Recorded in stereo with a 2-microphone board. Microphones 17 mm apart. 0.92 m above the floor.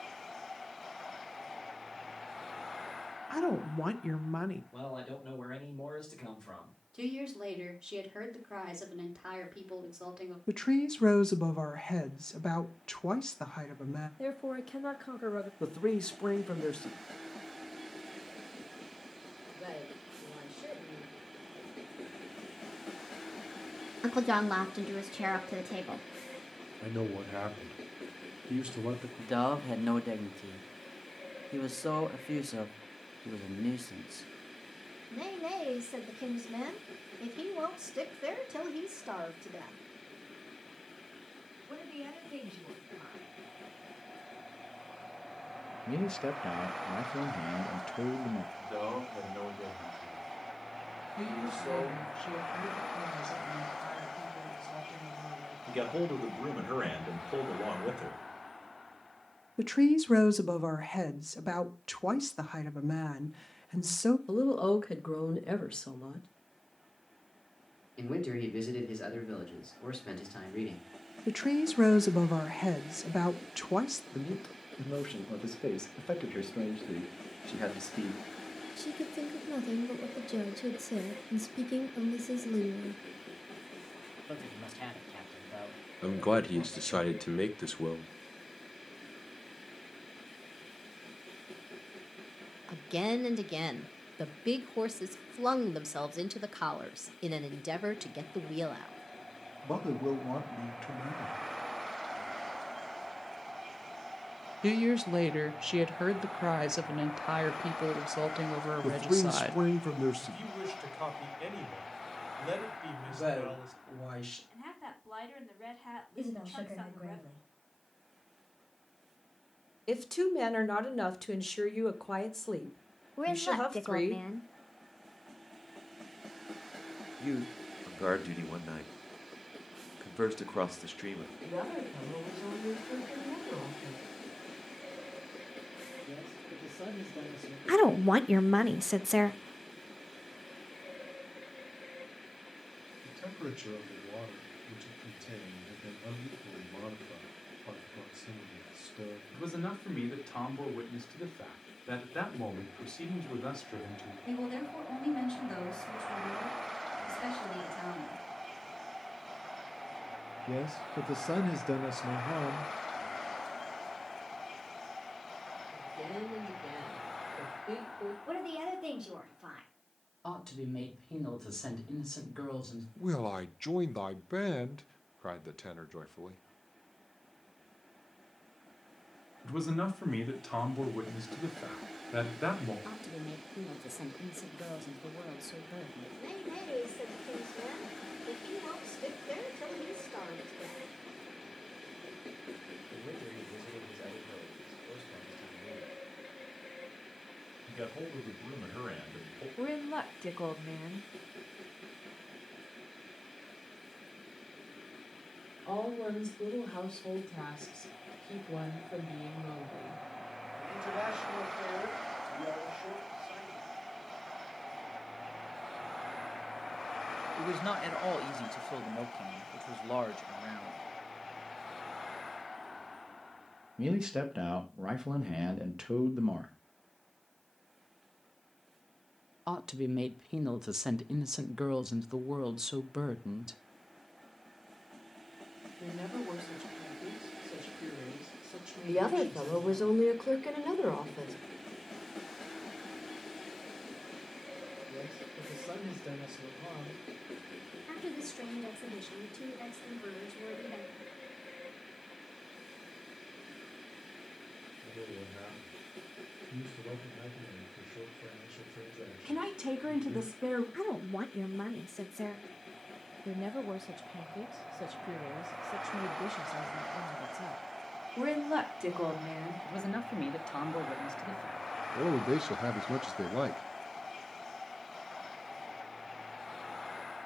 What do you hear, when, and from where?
3.3 s a woman speaking: 25° left (ahead or behind), 0.8 m
4.7 s a man speaking: 50° left (ahead or behind), 4 m
6.9 s a woman speaking: 55° right (ahead or behind), 3 m
10.5 s a woman speaking: 40° left (ahead or behind), 1.0 m
14.2 s a man speaking: 20° left (ahead or behind), 0.8 m
15.6 s a man speaking: 55° left (ahead or behind), 1.2 m
19.5 s a woman speaking: 45° right (ahead or behind), 3 m
24.0 s a woman speaking: 40° right (ahead or behind), 1.1 m
26.8 s a man speaking: 75° right (ahead or behind), 1.3 m
29.2 s a man speaking: 5° left (ahead or behind), 1.1 m
35.1 s a woman speaking: 55° right (ahead or behind), 1.9 m
41.7 s a woman speaking: 85° right, 5 m
45.9 s a man speaking: 45° left (ahead or behind), 0.7 m
48.6 s a man speaking: 65° right (ahead or behind), 3.5 m
51.2 s a woman speaking: 45° left (ahead or behind), 5 m
55.7 s a man speaking: 75° right (ahead or behind), 3 m
59.6 s a woman speaking: centre (ahead or behind), 0.9 m
64.3 s a woman speaking: 55° left (ahead or behind), 1.2 m
68.0 s a man speaking: 55° left (ahead or behind), 3.5 m
71.3 s a woman speaking: 15° right (ahead or behind), 0.8 m
74.1 s a man speaking: 40° left (ahead or behind), 1.6 m
78.8 s a woman speaking: 10° left (ahead or behind), 0.8 m
84.3 s a man speaking: 30° left (ahead or behind), 1.6 m
86.0 s a man speaking: 35° left (ahead or behind), 0.7 m
92.7 s a woman speaking: 30° right (ahead or behind), 0.7 m
99.6 s a man speaking: 45° left (ahead or behind), 2 m
104.6 s a woman speaking: 30° right (ahead or behind), 0.7 m
108.8 s a man speaking: 5° right (ahead or behind), 0.8 m
110.2 s a woman speaking: 20° right (ahead or behind), 1.7 m
113.0 s a woman speaking: 20° left (ahead or behind), 3.5 m
114.5 s a woman speaking: 5° left (ahead or behind), 3.5 m
116.2 s a woman speaking: 25° right (ahead or behind), 2 m
119.9 s a woman speaking: 25° left (ahead or behind), 1.2 m
123.2 s a woman speaking: 55° left (ahead or behind), 1.0 m
127.2 s a man speaking: 5° right (ahead or behind), 1.0 m
131.4 s a woman speaking: 55° right (ahead or behind), 5 m
136.1 s a man speaking: centre (ahead or behind), 1.5 m
137.7 s a woman speaking: 15° right (ahead or behind), 0.6 m
143.0 s a man speaking: 60° right (ahead or behind), 2 m
149.3 s a man speaking: 55° left (ahead or behind), 2.5 m
154.2 s a woman speaking: 50° left (ahead or behind), 5.5 m
160.5 s a man speaking: 20° left (ahead or behind), 0.7 m
165.7 s a woman speaking: 70° right (ahead or behind), 3.5 m
168.2 s a woman speaking: 65° right (ahead or behind), 3 m
170.2 s a woman speaking: 20° left (ahead or behind), 3.5 m
173.0 s a man speaking: 20° left (ahead or behind), 0.6 m
179.4 s a man speaking: 5° left (ahead or behind), 2.5 m
182.8 s a woman speaking: 20° right (ahead or behind), 1.2 m
186.2 s a woman speaking: 65° left (ahead or behind), 3 m
192.9 s a man speaking: 75° right (ahead or behind), 3.5 m
197.7 s a man speaking: 70° right (ahead or behind), 3.5 m
199.6 s a woman speaking: 50° left (ahead or behind), 0.9 m
205.7 s a woman speaking: 50° left (ahead or behind), 5 m
210.6 s a man speaking: 60° right (ahead or behind), 4 m
217.4 s a man speaking: 40° left (ahead or behind), 0.5 m
223.8 s a man speaking: 50° right (ahead or behind), 1.2 m
229.5 s a woman speaking: 40° right (ahead or behind), 0.7 m
235.8 s a woman speaking: 60° right (ahead or behind), 3 m
238.9 s a woman speaking: 30° left (ahead or behind), 1.2 m
244.9 s a man speaking: 70° right (ahead or behind), 3.5 m
247.9 s a woman speaking: 30° left (ahead or behind), 2.5 m
254.8 s a man speaking: 80° right, 2.5 m
259.2 s a woman speaking: 55° right (ahead or behind), 1.9 m
260.7 s a woman speaking: 10° left (ahead or behind), 0.8 m
263.2 s a woman speaking: 30° right (ahead or behind), 0.7 m
268.2 s a woman speaking: 60° right (ahead or behind), 1.7 m
269.6 s a man speaking: 60° left (ahead or behind), 0.9 m
271.9 s a man speaking: 35° right (ahead or behind), 0.6 m